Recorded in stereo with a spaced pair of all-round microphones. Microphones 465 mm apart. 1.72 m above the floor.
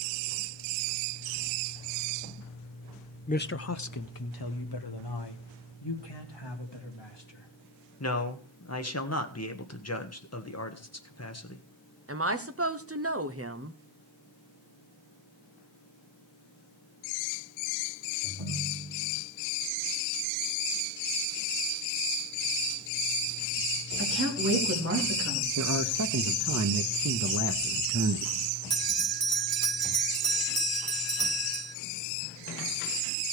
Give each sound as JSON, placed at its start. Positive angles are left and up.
{"t": 3.3, "sound": "a man speaking", "side_deg": 15, "distance_m": 0.5}
{"t": 8.0, "sound": "a man speaking", "side_deg": 30, "distance_m": 1.5}
{"t": 12.1, "sound": "a woman speaking", "side_deg": -30, "distance_m": 1.1}
{"t": 18.2, "sound": "a ringtone", "side_deg": -50, "distance_m": 2.0}
{"t": 24.0, "sound": "a woman speaking", "side_deg": -30, "distance_m": 4.0}
{"t": 25.6, "sound": "a man speaking", "side_deg": -35, "distance_m": 0.7}
{"t": 28.7, "sound": "a bell", "side_deg": -50, "distance_m": 0.9}